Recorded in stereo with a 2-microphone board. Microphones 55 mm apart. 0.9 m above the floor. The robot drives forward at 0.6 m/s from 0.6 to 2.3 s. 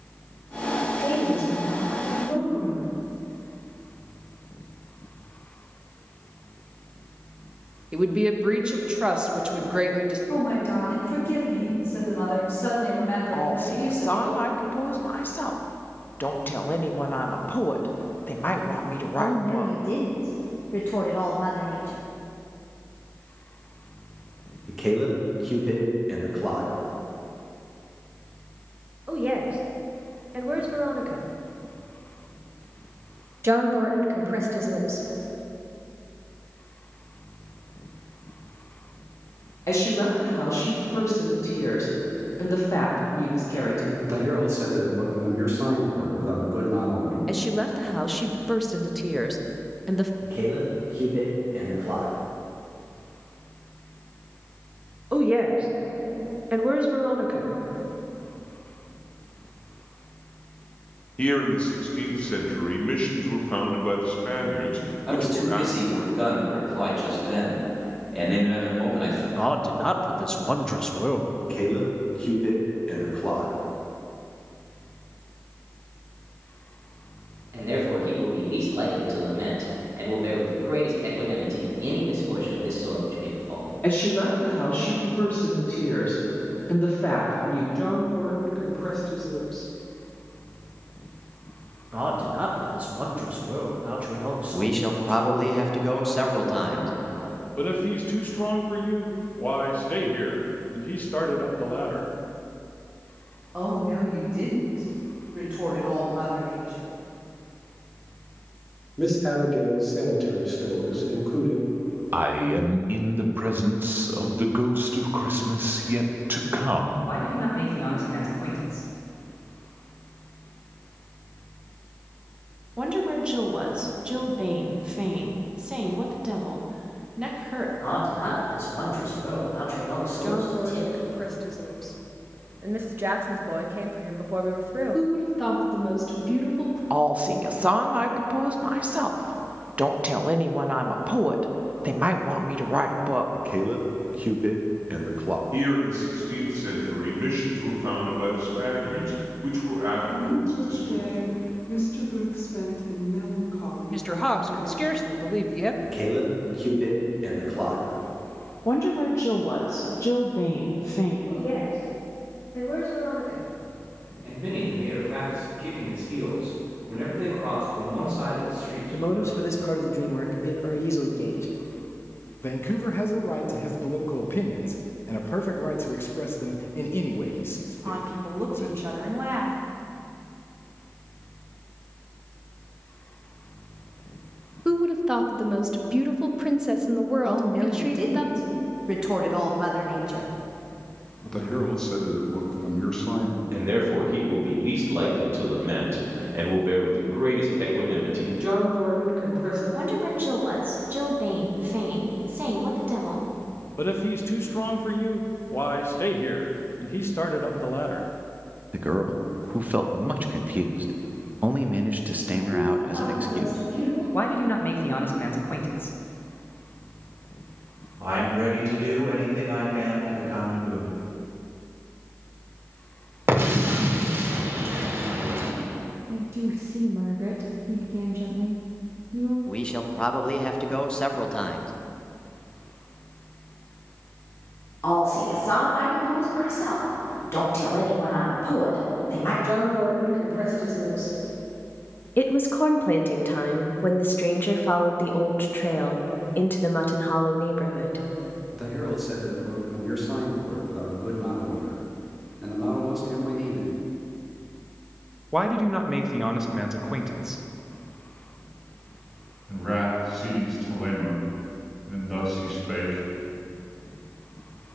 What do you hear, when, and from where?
1.0 s a woman speaking: 55° left (ahead or behind), 2.5 m; by 2.9 s 70° left (ahead or behind), 2.5 m
7.9 s a woman speaking: 20° right (ahead or behind), 0.7 m
10.3 s a woman speaking: 45° left (ahead or behind), 2.0 m
13.3 s a woman speaking: 35° left (ahead or behind), 0.7 m
19.2 s a woman speaking: 40° left (ahead or behind), 0.6 m
24.7 s a man speaking: 5° right (ahead or behind), 0.9 m
29.1 s a woman speaking: 25° right (ahead or behind), 0.8 m
33.4 s a woman speaking: 50° right (ahead or behind), 0.9 m
39.7 s a woman speaking: 65° left (ahead or behind), 1.6 m
44.0 s a man speaking: 60° right (ahead or behind), 2.0 m
47.3 s a woman speaking: centre (ahead or behind), 0.5 m
50.2 s a man speaking: 45° right (ahead or behind), 1.2 m
55.1 s a woman speaking: 25° right (ahead or behind), 0.9 m
61.2 s a man speaking: 20° left (ahead or behind), 0.9 m
65.1 s a man speaking: 5° right (ahead or behind), 2.5 m
69.4 s a man speaking: 10° left (ahead or behind), 0.6 m
71.4 s a man speaking: 20° left (ahead or behind), 1.8 m
77.5 s a man speaking: 70° right (ahead or behind), 2 m
83.8 s a woman speaking: 35° left (ahead or behind), 1.5 m
87.8 s a woman speaking: 5° left (ahead or behind), 0.8 m
91.9 s a man speaking: 25° right (ahead or behind), 0.7 m
94.5 s a man speaking: 5° left (ahead or behind), 0.9 m
97.6 s a man speaking: 30° left (ahead or behind), 0.9 m
103.5 s a woman speaking: 30° right (ahead or behind), 1.3 m
109.0 s a man speaking: centre (ahead or behind), 1.7 m
112.1 s a man speaking: 40° right (ahead or behind), 0.7 m
117.0 s a man speaking: 75° left (ahead or behind), 2.5 m
122.8 s a woman speaking: 20° right (ahead or behind), 0.9 m
127.8 s a man speaking: 60° left (ahead or behind), 2.5 m
130.2 s a woman speaking: 5° left (ahead or behind), 1.0 m
132.6 s a woman speaking: 40° right (ahead or behind), 0.7 m
134.9 s a woman speaking: centre (ahead or behind), 0.9 m
136.9 s a woman speaking: 25° right (ahead or behind), 0.5 m
143.3 s a man speaking: 25° right (ahead or behind), 0.5 m
145.5 s a man speaking: 70° right (ahead or behind), 2 m
149.9 s a woman speaking: 45° left (ahead or behind), 1.6 m
153.9 s a woman speaking: 10° left (ahead or behind), 0.6 m
155.8 s a man speaking: 5° right (ahead or behind), 1.5 m
158.7 s a woman speaking: 60° left (ahead or behind), 0.5 m
161.3 s a woman speaking: 65° left (ahead or behind), 1.8 m
164.2 s a man speaking: 40° right (ahead or behind), 2.5 m
168.9 s a man speaking: 55° left (ahead or behind), 0.6 m
172.4 s a man speaking: 40° left (ahead or behind), 0.6 m
177.8 s a woman speaking: 50° right (ahead or behind), 1.0 m
184.7 s a woman speaking: 10° right (ahead or behind), 0.6 m
187.2 s a woman speaking: 15° right (ahead or behind), 0.8 m
191.2 s a man speaking: 10° left (ahead or behind), 1.0 m
193.5 s a man speaking: 50° right (ahead or behind), 1.5 m
198.4 s a woman speaking: 20° right (ahead or behind), 2.5 m
199.7 s a woman speaking: 35° right (ahead or behind), 1.1 m
203.8 s a man speaking: 45° left (ahead or behind), 0.6 m
208.7 s a man speaking: 30° right (ahead or behind), 0.5 m
212.5 s a woman speaking: centre (ahead or behind), 2.5 m
214.1 s a man speaking: 40° left (ahead or behind), 0.6 m
218.0 s a man speaking: 75° right (ahead or behind), 2.5 m
223.3 s an explosion: 40° right (ahead or behind), 0.6 m
226.1 s a woman speaking: 50° right (ahead or behind), 0.5 m
229.5 s a man speaking: 15° left (ahead or behind), 0.5 m
234.8 s a woman speaking: 50° left (ahead or behind), 1.9 m
239.4 s a woman speaking: 50° right (ahead or behind), 2.5 m
242.2 s a woman speaking: 35° left (ahead or behind), 0.7 m
248.5 s a man speaking: 5° right (ahead or behind), 1.7 m
255.3 s a man speaking: 5° right (ahead or behind), 0.6 m
259.5 s a man speaking: centre (ahead or behind), 1.6 m